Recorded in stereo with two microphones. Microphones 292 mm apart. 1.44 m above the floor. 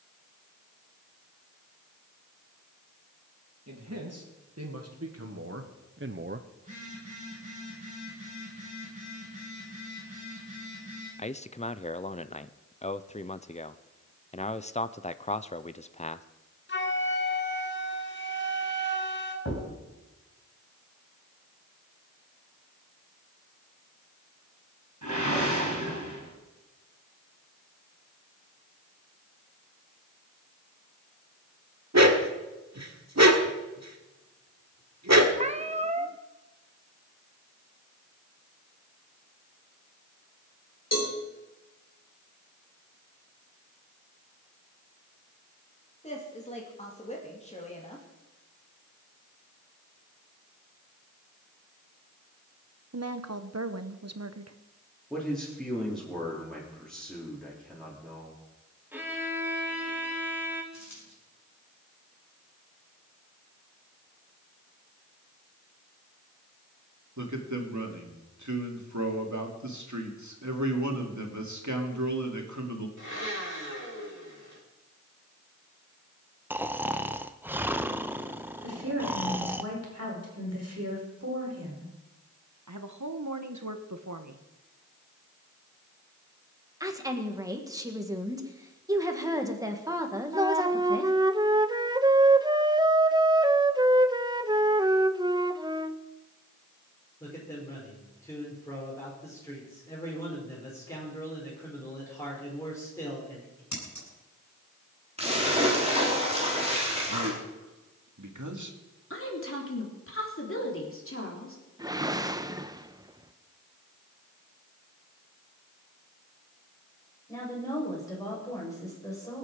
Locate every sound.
3.7 s a man speaking: 60° right (ahead or behind), 2.5 m; by 6.5 s 30° right (ahead or behind), 0.6 m
6.6 s a phone buzzing: 25° right (ahead or behind), 10 m
11.2 s a man speaking: 25° left (ahead or behind), 0.5 m
16.7 s a flute: 40° left (ahead or behind), 1.8 m
19.4 s a thud: 55° left (ahead or behind), 4 m
25.0 s a whoosh: 75° right (ahead or behind), 3 m
31.9 s a dog barking: 65° right (ahead or behind), 1.7 m
35.4 s a cat meowing: 20° right (ahead or behind), 0.8 m
40.9 s a cowbell: 60° left (ahead or behind), 4 m
46.0 s a woman speaking: 20° left (ahead or behind), 2.5 m
52.9 s a woman speaking: 60° right (ahead or behind), 0.8 m
55.1 s a man speaking: centre (ahead or behind), 3 m
58.9 s a violin: 5° right (ahead or behind), 2 m
60.7 s a dropped coin: 65° left (ahead or behind), 5.5 m
67.2 s a man speaking: 75° right (ahead or behind), 2.5 m
73.0 s a blender: 85° left, 5.5 m
76.5 s snoring: 5° right (ahead or behind), 0.6 m
78.6 s a woman speaking: 55° right (ahead or behind), 5 m
82.7 s a woman speaking: 75° right (ahead or behind), 1.2 m
86.8 s a woman speaking: 10° right (ahead or behind), 1.8 m
90.3 s a flute: 15° right (ahead or behind), 0.6 m
97.2 s a man speaking: 10° left (ahead or behind), 5.5 m
103.7 s scissors: 65° left (ahead or behind), 4 m
105.2 s a splash: 20° right (ahead or behind), 3 m
107.1 s a man speaking: 80° right, 2 m
109.1 s a woman speaking: 45° left (ahead or behind), 3 m
111.8 s a whoosh: 15° right (ahead or behind), 0.6 m
117.3 s a woman speaking: 10° left (ahead or behind), 5.5 m